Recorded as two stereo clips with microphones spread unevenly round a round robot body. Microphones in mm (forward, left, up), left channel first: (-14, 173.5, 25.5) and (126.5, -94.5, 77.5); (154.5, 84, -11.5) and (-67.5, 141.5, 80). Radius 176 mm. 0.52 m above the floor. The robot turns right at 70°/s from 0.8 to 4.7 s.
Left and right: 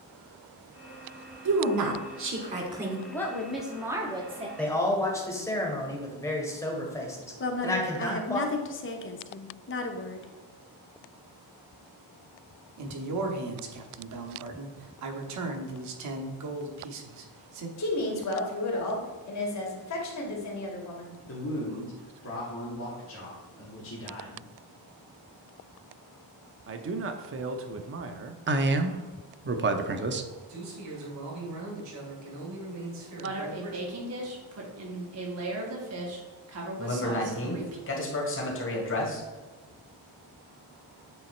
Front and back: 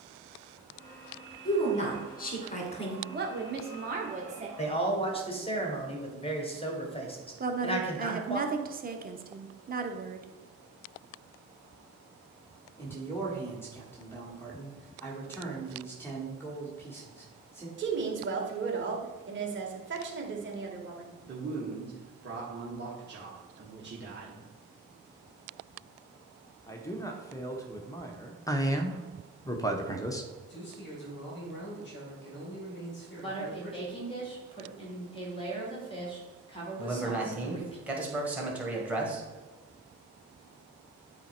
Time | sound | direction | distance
1.4 | a woman speaking | 70° right | 1.9 m
3.1 | a woman speaking | 150° left | 1.2 m
4.6 | a man speaking | 35° left | 1.9 m
7.4 | a woman speaking | 105° left | 1.1 m
12.8 | a man speaking | 75° right | 1.2 m
17.8 | a woman speaking | 125° left | 1.9 m
21.3 | a man speaking | 120° left | 1.9 m
26.7 | a man speaking | 40° right | 0.7 m
28.5 | a man speaking | 20° right | 0.8 m
30.5 | a man speaking | 35° right | 2.5 m
33.2 | a woman speaking | 45° right | 1.8 m
36.8 | a man speaking | 75° left | 2.5 m